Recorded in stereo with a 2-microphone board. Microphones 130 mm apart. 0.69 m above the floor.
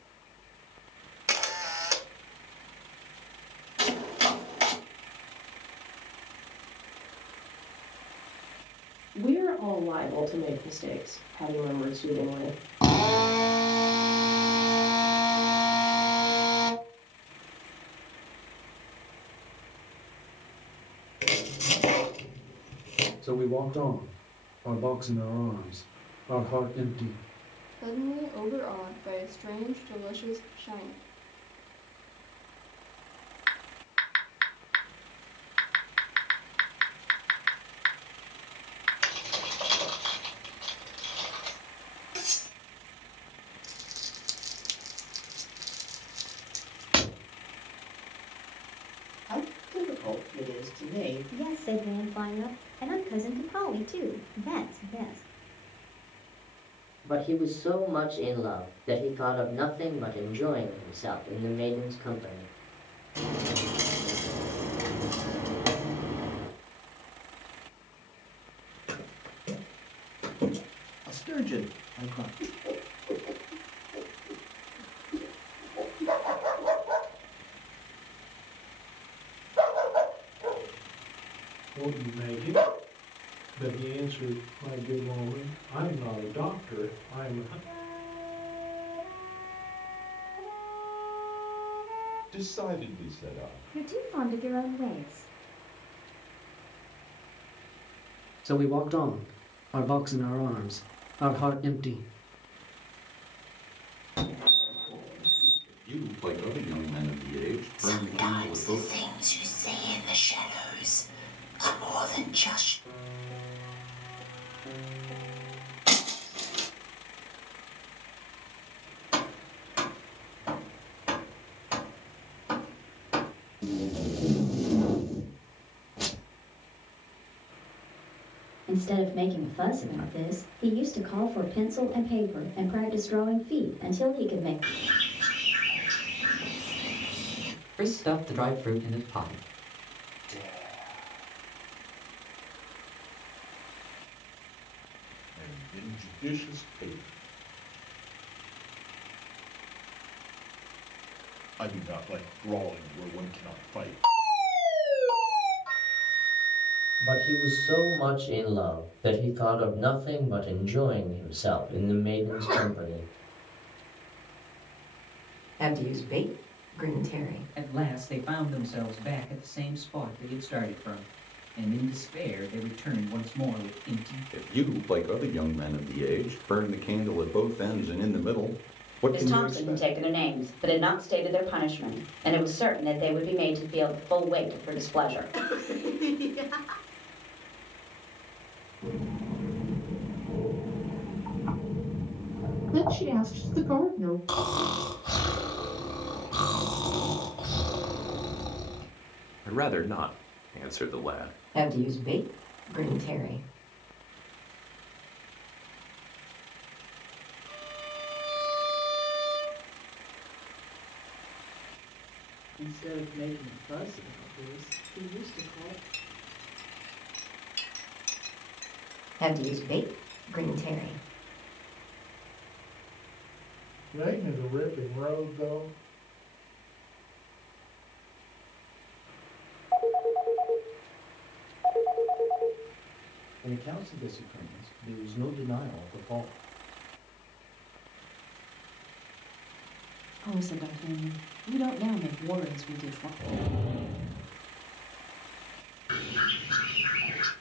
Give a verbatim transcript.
We're all liable to make mistakes, Patty murmured soothingly. So we walked on, our box in our arms, our heart empty. Suddenly overawed by a strange, delicious shining. How difficult it is to make. Yes, said Grandfather, and I'm cousin to Polly, too. That's best. But he was so much in love that he thought of nothing but enjoying himself in the maiden's company. A sturgeon, I cried. What are you making? But he answered, my good woman, I'm not a doctor, I'm a... Decidedly, said I. You're too fond of your own ways. So we walked on, our box in our arms, our heart empty. You, like other young men of the age, sometimes the things you see in the shadows are more than just... Instead of making a fuss about this, he used to call for pencil and paper and practice drawing feet until he could make... Chris stuffed the dried fruit in his pocket. Dare. And injudicious paper. I do not like brawling where one cannot fight. But he was so much in love that he thought of nothing but enjoying himself in the maiden's company. Have to use bait? Grinned Terry. At last they found themselves back at the same spot they had started from, and in despair they returned once more with empty... If you, like other young men of the age, burn the candle at both ends and in the middle, what Miss can Thompson you expect? had taken their names, but had not stated their punishment, and it was certain that they would be made to feel the full weight of her displeasure. Yeah. Then she asked the gardener. I'd rather not, answered the lad. Have to use bait? Grinned Terry. Instead of making a fuss about this, he used to call... Have to use bait? Grinned Terry. Ain't it a ripping road, though? In accounts of this occurrence, there is no denial of the fault. Oh, said D'Artagnan, we don't now make war as we did for...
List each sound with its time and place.
1.3 s a camera shutter: 25° right (ahead or behind), 0.6 m
3.8 s chopping: 50° right (ahead or behind), 1.3 m
9.2 s a woman speaking: 35° right (ahead or behind), 1.6 m
12.8 s a drill: 30° left (ahead or behind), 0.8 m
21.2 s chopping: 65° left (ahead or behind), 0.5 m
23.2 s a man speaking: 30° right (ahead or behind), 2.5 m
27.8 s a woman speaking: 30° right (ahead or behind), 0.9 m
33.5 s typing on a keyboard: 5° left (ahead or behind), 1.0 m
39.0 s keys jangling: 50° right (ahead or behind), 2 m
42.1 s cutlery clinking: 65° right (ahead or behind), 1.2 m
43.6 s crumpling: 25° right (ahead or behind), 0.5 m
46.9 s tapping: 45° right (ahead or behind), 0.8 m
49.3 s a man speaking: 10° right (ahead or behind), 2.5 m
51.3 s a woman speaking: 15° left (ahead or behind), 0.8 m
57.0 s a man speaking: 10° right (ahead or behind), 2.5 m
63.1 s a dropped coin: 20° right (ahead or behind), 0.7 m
68.9 s a thud: 90° right, 1.4 m
71.1 s a man speaking: 10° left (ahead or behind), 1.3 m
72.4 s a whoosh: 40° right (ahead or behind), 2.5 m
76.1 s a dog barking: 45° right (ahead or behind), 0.8 m
81.8 s a man speaking: 15° right (ahead or behind), 2.5 m
87.7 s a flute: 75° right (ahead or behind), 1.5 m
92.3 s a man speaking: 5° right (ahead or behind), 2.5 m
93.7 s a woman speaking: 15° right (ahead or behind), 0.7 m
98.5 s a man speaking: centre (ahead or behind), 0.6 m
104.2 s a fire alarm: 20° right (ahead or behind), 1.7 m
105.7 s a man speaking: 5° right (ahead or behind), 2.0 m
107.8 s whispering: 40° left (ahead or behind), 0.7 m
112.8 s a piano: 15° right (ahead or behind), 1.0 m
115.9 s breaking glass: 50° right (ahead or behind), 0.9 m
119.1 s tapping: 15° right (ahead or behind), 1.3 m
123.6 s tape being pulled: centre (ahead or behind), 0.6 m
128.7 s a woman speaking: 40° right (ahead or behind), 2.5 m
134.6 s a bird: 70° right (ahead or behind), 1.7 m
137.8 s a man speaking: 10° right (ahead or behind), 1.5 m
140.3 s whispering: 15° left (ahead or behind), 1.4 m
145.4 s a man speaking: 25° left (ahead or behind), 0.9 m
151.6 s a man speaking: 5° right (ahead or behind), 0.7 m
154.0 s a fire alarm: 45° right (ahead or behind), 2.0 m
155.7 s a flute: 10° left (ahead or behind), 0.6 m
157.0 s a man speaking: 40° right (ahead or behind), 3 m
162.3 s a sneeze: 45° right (ahead or behind), 3 m
165.6 s a woman speaking: 20° right (ahead or behind), 1.8 m
167.6 s a man speaking: 10° right (ahead or behind), 1.7 m
174.3 s a man speaking: 20° left (ahead or behind), 0.7 m
179.1 s a woman speaking: 40° right (ahead or behind), 1.8 m
185.3 s laughter: 20° left (ahead or behind), 0.8 m
188.8 s breathing: 10° right (ahead or behind), 2.5 m
192.7 s a woman speaking: 20° right (ahead or behind), 1.9 m
194.3 s snoring: 30° left (ahead or behind), 0.7 m
199.4 s a man speaking: 25° left (ahead or behind), 0.5 m
201.5 s a woman speaking: 45° right (ahead or behind), 2.0 m
207.5 s a violin: 5° right (ahead or behind), 1.0 m
212.6 s a woman speaking: 10° right (ahead or behind), 2.5 m
214.7 s a clink: 15° left (ahead or behind), 0.7 m
219.2 s a woman speaking: 25° left (ahead or behind), 1.1 m
223.9 s a man speaking: 40° right (ahead or behind), 1.5 m
229.7 s a phone ringing: 10° left (ahead or behind), 1.2 m
233.4 s a man speaking: 45° right (ahead or behind), 2.0 m
240.2 s a woman speaking: centre (ahead or behind), 0.8 m
243.2 s a whoosh: 70° right (ahead or behind), 1.7 m
245.9 s a bird: 40° left (ahead or behind), 1.3 m